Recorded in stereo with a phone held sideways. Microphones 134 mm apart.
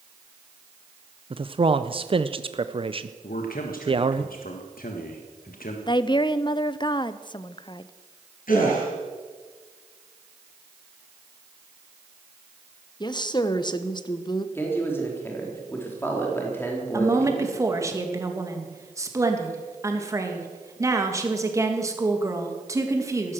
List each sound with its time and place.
1.3 s a man speaking: 40° right (ahead or behind), 0.5 m
3.2 s a man speaking: 90° left, 1.5 m
5.9 s a woman speaking: 30° left (ahead or behind), 0.6 m
8.5 s a gasp: 70° left (ahead or behind), 6.5 m
13.0 s a woman speaking: 30° left (ahead or behind), 1.0 m
14.6 s a man speaking: 15° left (ahead or behind), 3.5 m
16.9 s a woman speaking: 20° right (ahead or behind), 2 m